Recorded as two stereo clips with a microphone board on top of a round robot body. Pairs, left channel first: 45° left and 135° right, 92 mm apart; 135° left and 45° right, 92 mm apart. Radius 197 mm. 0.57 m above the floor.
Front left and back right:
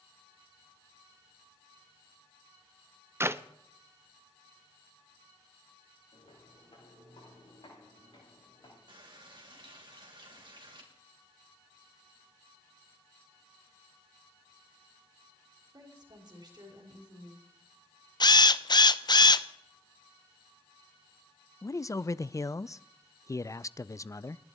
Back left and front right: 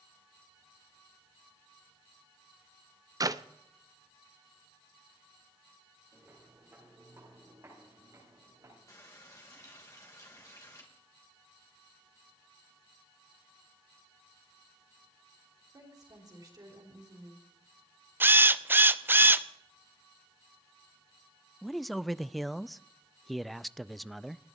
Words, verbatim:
Frank Spencer stirred uneasily. "What is over the hills?" he had asked of his mother.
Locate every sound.
3.2 s a clap: 80° right, 0.9 m
6.1 s footsteps: 25° left, 7 m; by 8.8 s 10° left, 10.5 m
8.9 s a running tap: 170° right, 3.5 m
15.7 s a woman speaking: 90° right, 3.5 m
18.2 s a drill: 20° left, 0.9 m
21.6 s a man speaking: 45° left, 0.7 m